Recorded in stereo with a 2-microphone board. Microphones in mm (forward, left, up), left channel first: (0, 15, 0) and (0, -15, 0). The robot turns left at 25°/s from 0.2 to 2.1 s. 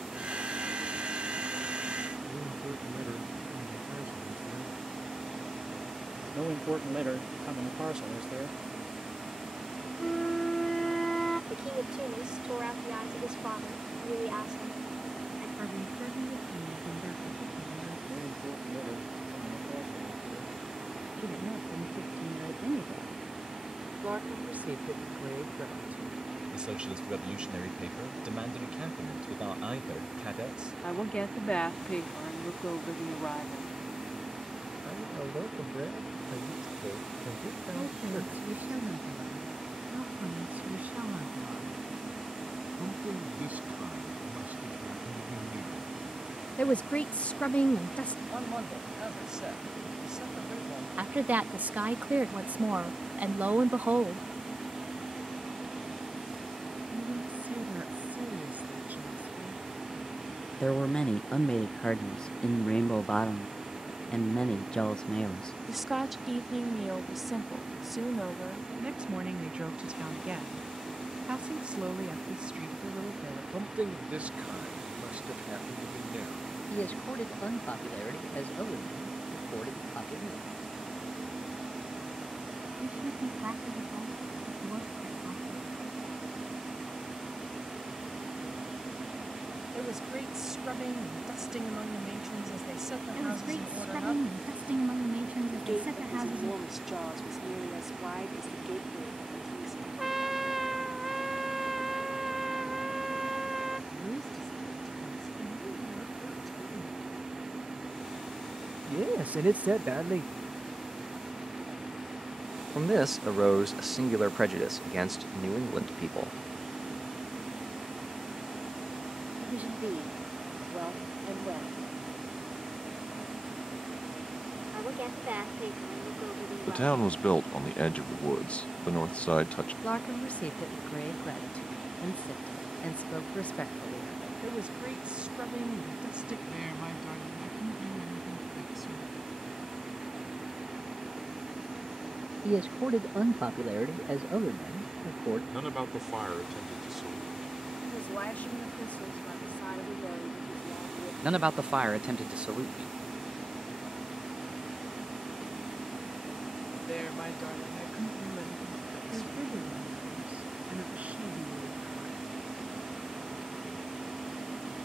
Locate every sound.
2.3 s a man speaking: 80° right
6.3 s a man speaking: 30° right (ahead or behind)
10.0 s a flute: 15° left (ahead or behind)
11.5 s a woman speaking: 35° right (ahead or behind)
15.6 s a woman speaking: 70° right (ahead or behind)
18.1 s a man speaking: 45° right (ahead or behind)
21.2 s a woman speaking: 85° right
24.0 s a woman speaking: 70° right (ahead or behind)
26.5 s a man speaking: 35° right (ahead or behind)
30.8 s a woman speaking: 40° left (ahead or behind)
34.9 s a man speaking: 25° right (ahead or behind)
37.8 s a woman speaking: 85° right
39.9 s a woman speaking: 70° right (ahead or behind)
42.8 s a man speaking: 65° right (ahead or behind)
46.6 s a woman speaking: 55° left (ahead or behind)
48.3 s a man speaking: 25° right (ahead or behind)
51.0 s a woman speaking: 75° right (ahead or behind)
56.9 s a woman speaking: 75° right (ahead or behind)
60.6 s a man speaking: 30° left (ahead or behind)
65.7 s a woman speaking: 5° right (ahead or behind)
68.8 s a woman speaking: 40° right (ahead or behind)
73.5 s a man speaking: 50° right (ahead or behind)
76.7 s a man speaking: 70° left (ahead or behind)
82.8 s a woman speaking: 60° right (ahead or behind)
89.7 s a woman speaking: 15° right (ahead or behind)
93.2 s a woman speaking: 55° right (ahead or behind)
95.5 s a woman speaking: 10° right (ahead or behind)
100.0 s a trumpet: 10° right (ahead or behind)
103.9 s a woman speaking: 5° left (ahead or behind)
108.9 s a man speaking: 65° right (ahead or behind)
112.8 s a man speaking: 5° right (ahead or behind)
119.4 s a woman speaking: 70° right (ahead or behind)
124.7 s a woman speaking: 75° right (ahead or behind)
126.7 s a man speaking: 50° left (ahead or behind)
129.8 s a woman speaking: 55° left (ahead or behind)
134.4 s a woman speaking: 40° right (ahead or behind)
136.5 s a woman speaking: 5° right (ahead or behind)
142.4 s a man speaking: 65° right (ahead or behind)
145.5 s a man speaking: 10° right (ahead or behind)
147.8 s a woman speaking: 70° left (ahead or behind)
151.2 s a man speaking: 40° right (ahead or behind)
156.8 s a woman speaking: 15° left (ahead or behind)
159.1 s a woman speaking: 55° right (ahead or behind)